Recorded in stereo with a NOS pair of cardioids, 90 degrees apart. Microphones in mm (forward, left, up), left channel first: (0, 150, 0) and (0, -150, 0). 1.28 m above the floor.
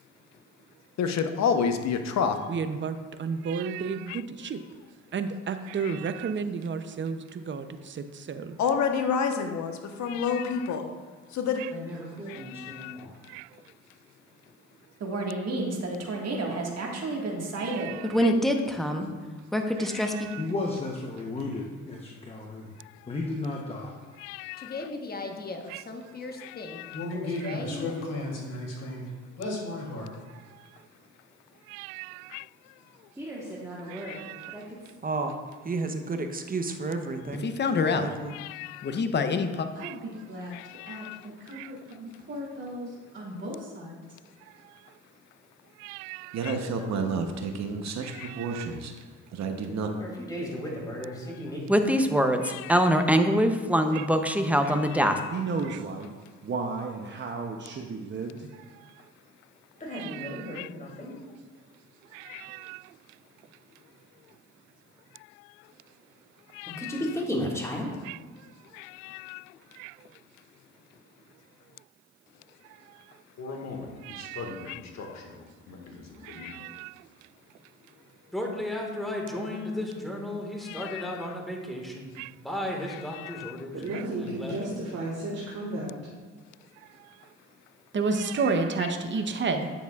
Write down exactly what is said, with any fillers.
There should always be a trough. We embarked on board a good ship, and after recommending ourselves to God, set sail. Already rising was, but from low people, so that it... The warning means that a tornado has actually been sighted. But when it did come, where could distress be? He was desperately wounded, answered Calhoun, but he did not die. She gave me the idea of some fierce thing. Morgan gave him a swift glance and then exclaimed, "Bless my heart." Peter said not a word, but I could... Oh, he has a good excuse for everything. If he found her out, would he by any po- I'd be glad to add the comfort of the poor fellows on both sides. Yet I felt my love taking such proportions that I did not... For a few days the wit of her seeking me. With these words, Eleanor angrily flung the book she held on the desk. He knows life, why and how it should be lived. But have you really heard nothing? What could you be thinking of, child? For a moment, he studied the construction mechanism. Shortly after I joined this journal, he started out on a vacation by his doctor's orders. And left. Justify such conduct. There was a story attached to each head,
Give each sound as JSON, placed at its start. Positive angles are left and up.
{"t": 1.0, "sound": "a man speaking", "azimuth_deg": 60, "distance_m": 0.8}
{"t": 2.5, "sound": "a woman speaking", "azimuth_deg": -40, "distance_m": 0.5}
{"t": 8.6, "sound": "a woman speaking", "azimuth_deg": 70, "distance_m": 1.0}
{"t": 11.7, "sound": "a woman speaking", "azimuth_deg": -10, "distance_m": 3.5}
{"t": 15.0, "sound": "a woman speaking", "azimuth_deg": -55, "distance_m": 1.7}
{"t": 18.0, "sound": "a woman speaking", "azimuth_deg": 0, "distance_m": 0.8}
{"t": 20.4, "sound": "a man speaking", "azimuth_deg": 20, "distance_m": 0.8}
{"t": 24.6, "sound": "a woman speaking", "azimuth_deg": 30, "distance_m": 1.1}
{"t": 26.9, "sound": "a man speaking", "azimuth_deg": 55, "distance_m": 2.5}
{"t": 33.2, "sound": "a woman speaking", "azimuth_deg": -10, "distance_m": 1.2}
{"t": 35.0, "sound": "a woman speaking", "azimuth_deg": -30, "distance_m": 0.8}
{"t": 37.3, "sound": "a man speaking", "azimuth_deg": 35, "distance_m": 0.6}
{"t": 39.8, "sound": "a woman speaking", "azimuth_deg": -40, "distance_m": 2.5}
{"t": 46.3, "sound": "a man speaking", "azimuth_deg": -60, "distance_m": 0.9}
{"t": 50.0, "sound": "a man speaking", "azimuth_deg": 10, "distance_m": 2.5}
{"t": 51.7, "sound": "a woman speaking", "azimuth_deg": -5, "distance_m": 0.6}
{"t": 55.3, "sound": "a man speaking", "azimuth_deg": -40, "distance_m": 0.6}
{"t": 59.8, "sound": "a woman speaking", "azimuth_deg": 25, "distance_m": 2.5}
{"t": 66.7, "sound": "a woman speaking", "azimuth_deg": 10, "distance_m": 1.8}
{"t": 73.4, "sound": "a man speaking", "azimuth_deg": 60, "distance_m": 1.6}
{"t": 78.3, "sound": "a man speaking", "azimuth_deg": 0, "distance_m": 1.5}
{"t": 83.7, "sound": "a woman speaking", "azimuth_deg": -55, "distance_m": 1.5}
{"t": 87.9, "sound": "a woman speaking", "azimuth_deg": -40, "distance_m": 0.7}